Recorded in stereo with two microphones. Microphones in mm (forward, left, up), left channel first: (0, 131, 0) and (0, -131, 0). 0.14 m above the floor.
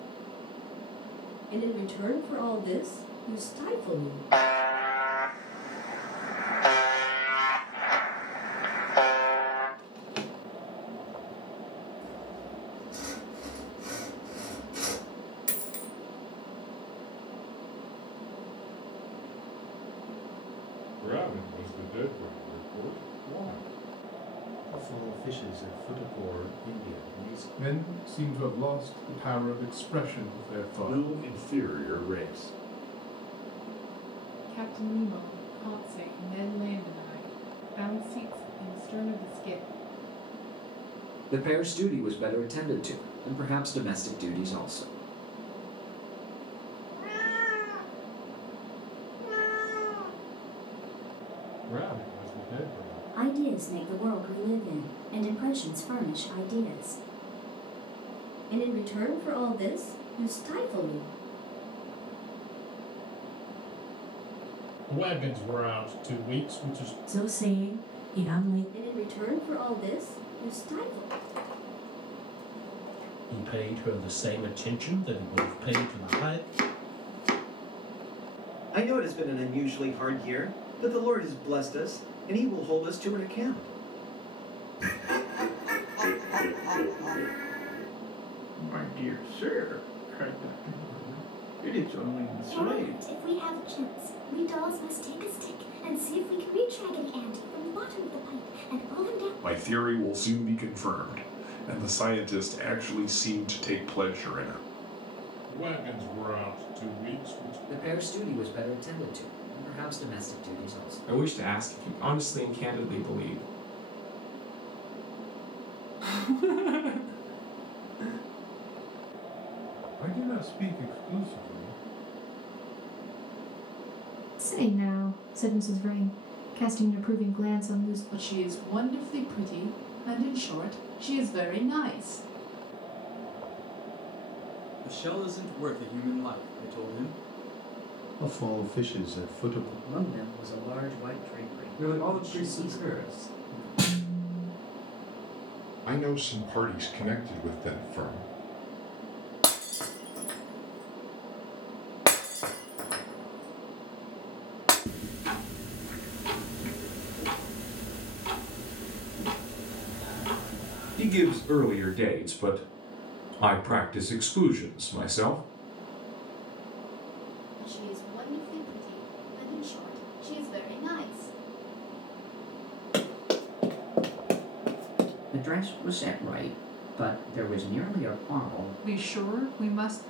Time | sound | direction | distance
1.5 | a woman speaking | 15° left (ahead or behind) | 1.9 m
4.3 | a buzzer | 15° left (ahead or behind) | 0.6 m
9.8 | a drawer | 5° right (ahead or behind) | 0.5 m
12.0 | sawing | 30° right (ahead or behind) | 1.4 m
15.5 | a dropped coin | 30° right (ahead or behind) | 0.8 m
21.0 | a man speaking | 45° right (ahead or behind) | 1.8 m
24.7 | a man speaking | 25° left (ahead or behind) | 2.0 m
27.6 | a man speaking | 20° left (ahead or behind) | 1.2 m
30.8 | a man speaking | 30° right (ahead or behind) | 1.5 m
34.5 | a woman speaking | 30° left (ahead or behind) | 2.0 m
41.3 | a man speaking | 30° right (ahead or behind) | 1.2 m
46.9 | a cat meowing | 30° left (ahead or behind) | 0.8 m
51.7 | a man speaking | 15° right (ahead or behind) | 1.5 m
53.1 | a woman speaking | 15° right (ahead or behind) | 1.1 m
58.5 | a woman speaking | 45° right (ahead or behind) | 1.6 m
64.9 | a man speaking | 30° right (ahead or behind) | 1.9 m
67.1 | a woman speaking | centre (ahead or behind) | 2.5 m
68.7 | a woman speaking | 40° right (ahead or behind) | 1.5 m
71.1 | a running tap | 55° right (ahead or behind) | 1.7 m
73.3 | a man speaking | 20° right (ahead or behind) | 2.0 m
75.4 | chopping | 35° right (ahead or behind) | 0.5 m
78.7 | a man speaking | 30° right (ahead or behind) | 1.6 m
84.8 | laughter | 40° left (ahead or behind) | 1.4 m
88.6 | a man speaking | 5° left (ahead or behind) | 2.5 m
92.5 | a woman speaking | 5° right (ahead or behind) | 1.1 m
99.4 | a man speaking | 10° right (ahead or behind) | 1.1 m
105.5 | a man speaking | 45° right (ahead or behind) | 2.5 m
107.7 | a man speaking | 5° right (ahead or behind) | 2 m
111.1 | a man speaking | centre (ahead or behind) | 2.5 m
116.0 | laughter | 20° right (ahead or behind) | 1.1 m
120.0 | a man speaking | 30° right (ahead or behind) | 1.9 m
124.4 | a woman speaking | 25° left (ahead or behind) | 1.2 m
128.1 | a woman speaking | 20° right (ahead or behind) | 1.6 m
134.8 | a man speaking | 10° right (ahead or behind) | 1.2 m
138.2 | a man speaking | 20° left (ahead or behind) | 1.1 m
139.8 | a man speaking | 5° left (ahead or behind) | 1.4 m
141.8 | a man speaking | 20° right (ahead or behind) | 1.1 m
143.8 | a snare drum | 15° right (ahead or behind) | 2 m
145.9 | a man speaking | 30° right (ahead or behind) | 1.4 m
149.4 | breaking glass | 15° left (ahead or behind) | 0.8 m
154.9 | ticking | 35° right (ahead or behind) | 0.9 m
161.0 | a man speaking | 35° right (ahead or behind) | 1.6 m
167.6 | a woman speaking | 20° left (ahead or behind) | 2 m
172.9 | running footsteps | 10° left (ahead or behind) | 1.6 m
175.3 | a man speaking | 10° right (ahead or behind) | 1.6 m
178.8 | a woman speaking | centre (ahead or behind) | 1.1 m